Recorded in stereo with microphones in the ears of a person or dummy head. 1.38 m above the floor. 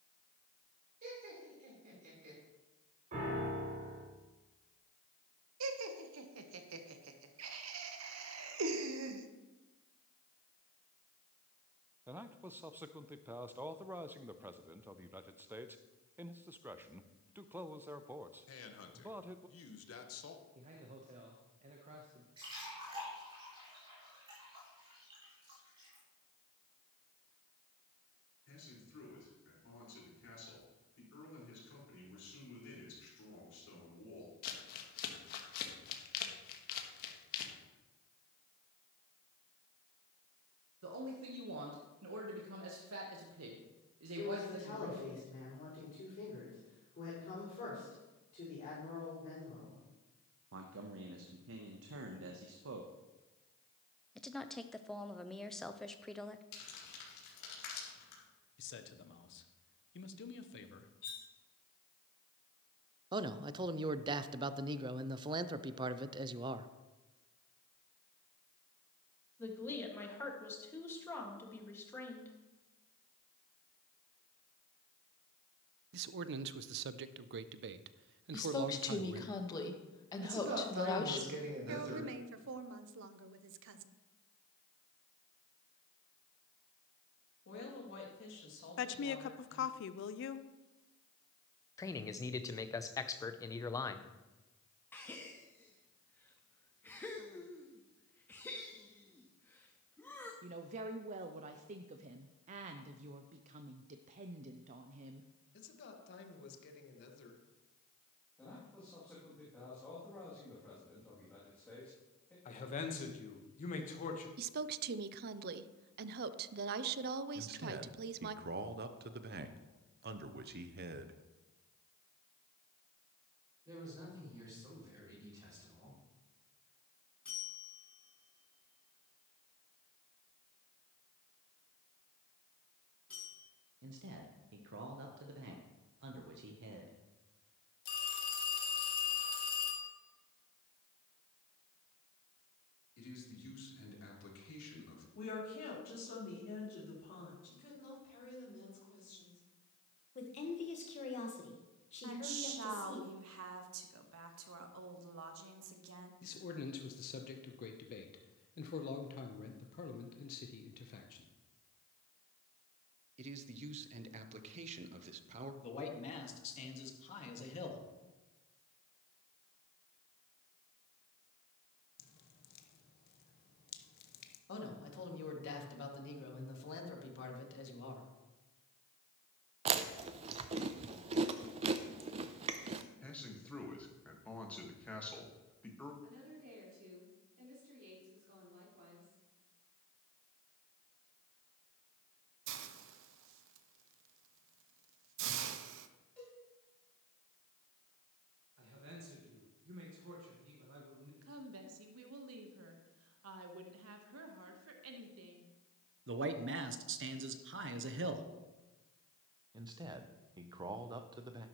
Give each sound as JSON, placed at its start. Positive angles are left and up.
{"t": 1.0, "sound": "laughter", "side_deg": -45, "distance_m": 4.0}
{"t": 3.1, "sound": "a piano", "side_deg": -45, "distance_m": 5.5}
{"t": 5.6, "sound": "laughter", "side_deg": -80, "distance_m": 1.1}
{"t": 12.1, "sound": "a man speaking", "side_deg": -15, "distance_m": 0.6}
{"t": 18.5, "sound": "a man speaking", "side_deg": 70, "distance_m": 1.3}
{"t": 20.6, "sound": "a man speaking", "side_deg": -35, "distance_m": 1.0}
{"t": 22.4, "sound": "a splash", "side_deg": -25, "distance_m": 5.0}
{"t": 28.5, "sound": "a man speaking", "side_deg": 80, "distance_m": 5.0}
{"t": 34.4, "sound": "crumpling", "side_deg": 55, "distance_m": 1.4}
{"t": 40.8, "sound": "a man speaking", "side_deg": -85, "distance_m": 1.3}
{"t": 44.2, "sound": "a man speaking", "side_deg": 45, "distance_m": 6.0}
{"t": 50.5, "sound": "a man speaking", "side_deg": -70, "distance_m": 1.0}
{"t": 54.1, "sound": "a woman speaking", "side_deg": 0, "distance_m": 0.5}
{"t": 56.5, "sound": "crumpling", "side_deg": 85, "distance_m": 3.5}
{"t": 58.6, "sound": "a man speaking", "side_deg": 60, "distance_m": 0.9}
{"t": 61.0, "sound": "cutlery clinking", "side_deg": 35, "distance_m": 0.7}
{"t": 63.1, "sound": "a man speaking", "side_deg": -25, "distance_m": 0.5}
{"t": 69.4, "sound": "a woman speaking", "side_deg": 15, "distance_m": 1.9}
{"t": 75.9, "sound": "a man speaking", "side_deg": -60, "distance_m": 0.6}
{"t": 78.3, "sound": "a woman speaking", "side_deg": 20, "distance_m": 1.4}
{"t": 80.2, "sound": "a woman speaking", "side_deg": -55, "distance_m": 2.0}
{"t": 81.7, "sound": "a woman speaking", "side_deg": -70, "distance_m": 0.8}
{"t": 87.5, "sound": "a woman speaking", "side_deg": 65, "distance_m": 2.5}
{"t": 88.8, "sound": "a woman speaking", "side_deg": 60, "distance_m": 0.6}
{"t": 91.8, "sound": "a man speaking", "side_deg": 20, "distance_m": 0.6}
{"t": 94.9, "sound": "a gasp", "side_deg": 10, "distance_m": 1.0}
{"t": 100.4, "sound": "a woman speaking", "side_deg": -40, "distance_m": 0.6}
{"t": 105.5, "sound": "a woman speaking", "side_deg": 60, "distance_m": 1.7}
{"t": 108.4, "sound": "a man speaking", "side_deg": 10, "distance_m": 3.0}
{"t": 112.5, "sound": "a man speaking", "side_deg": 45, "distance_m": 1.3}
{"t": 114.4, "sound": "a woman speaking", "side_deg": -55, "distance_m": 0.6}
{"t": 117.3, "sound": "a man speaking", "side_deg": -50, "distance_m": 0.7}
{"t": 123.7, "sound": "a man speaking", "side_deg": -20, "distance_m": 6.0}
{"t": 127.2, "sound": "a bell", "side_deg": 5, "distance_m": 6.5}
{"t": 133.8, "sound": "a man speaking", "side_deg": -65, "distance_m": 0.9}
{"t": 137.8, "sound": "a phone ringing", "side_deg": 55, "distance_m": 2.0}
{"t": 143.0, "sound": "a man speaking", "side_deg": 80, "distance_m": 3.5}
{"t": 145.2, "sound": "a woman speaking", "side_deg": 50, "distance_m": 3.0}
{"t": 147.4, "sound": "a woman speaking", "side_deg": 45, "distance_m": 5.5}
{"t": 150.2, "sound": "a woman speaking", "side_deg": 40, "distance_m": 1.6}
{"t": 152.0, "sound": "a woman speaking", "side_deg": -80, "distance_m": 1.4}
{"t": 156.2, "sound": "a man speaking", "side_deg": 50, "distance_m": 0.9}
{"t": 163.2, "sound": "a man speaking", "side_deg": -40, "distance_m": 0.9}
{"t": 165.6, "sound": "a man speaking", "side_deg": 40, "distance_m": 1.8}
{"t": 172.0, "sound": "dripping", "side_deg": 50, "distance_m": 1.1}
{"t": 174.5, "sound": "a man speaking", "side_deg": 65, "distance_m": 2.0}
{"t": 179.7, "sound": "chewing", "side_deg": -35, "distance_m": 0.5}
{"t": 183.0, "sound": "a man speaking", "side_deg": 5, "distance_m": 1.6}
{"t": 186.0, "sound": "a woman speaking", "side_deg": -50, "distance_m": 4.5}
{"t": 192.5, "sound": "a hiss", "side_deg": -70, "distance_m": 0.8}
{"t": 196.2, "sound": "a cowbell", "side_deg": 5, "distance_m": 4.0}
{"t": 198.6, "sound": "a man speaking", "side_deg": -75, "distance_m": 1.8}
{"t": 201.2, "sound": "a woman speaking", "side_deg": -80, "distance_m": 1.3}
{"t": 206.1, "sound": "a man speaking", "side_deg": -60, "distance_m": 0.8}
{"t": 209.5, "sound": "a man speaking", "side_deg": -25, "distance_m": 0.8}